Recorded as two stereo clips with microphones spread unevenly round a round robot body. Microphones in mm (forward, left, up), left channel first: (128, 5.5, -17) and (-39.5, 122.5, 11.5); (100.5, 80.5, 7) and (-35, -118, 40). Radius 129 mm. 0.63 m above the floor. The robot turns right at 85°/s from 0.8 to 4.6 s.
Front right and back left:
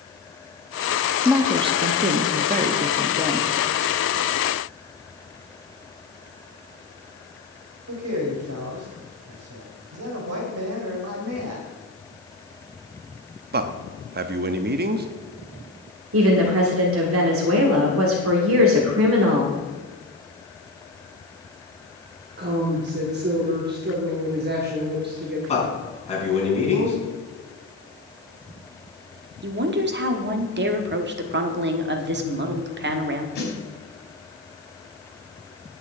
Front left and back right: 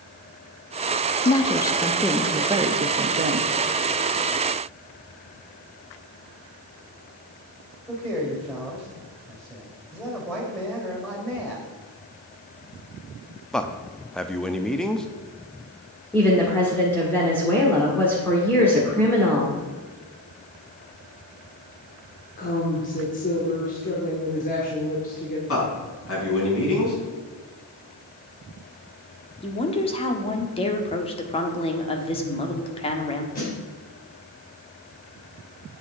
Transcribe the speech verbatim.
Matters and things were very different then. Look here, you fellas. Is that a white man or am I mad? But, have you any meetings? Even the president of Venezuela was for years a criminal. Come, said Silver, struggling with his ashen lips to get... But, have you any meetings? He wonders how one dare approach the chronicling of this muddled panorama.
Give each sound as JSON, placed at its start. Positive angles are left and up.
{"t": 1.2, "sound": "a woman speaking", "azimuth_deg": 55, "distance_m": 0.6}
{"t": 7.9, "sound": "a man speaking", "azimuth_deg": 140, "distance_m": 3.5}
{"t": 13.5, "sound": "a man speaking", "azimuth_deg": 130, "distance_m": 0.7}
{"t": 16.1, "sound": "a woman speaking", "azimuth_deg": 135, "distance_m": 1.5}
{"t": 22.4, "sound": "a woman speaking", "azimuth_deg": 105, "distance_m": 1.8}
{"t": 25.5, "sound": "a man speaking", "azimuth_deg": 25, "distance_m": 5.0}
{"t": 29.4, "sound": "a woman speaking", "azimuth_deg": 115, "distance_m": 1.3}
{"t": 33.4, "sound": "a snare drum", "azimuth_deg": 0, "distance_m": 5.0}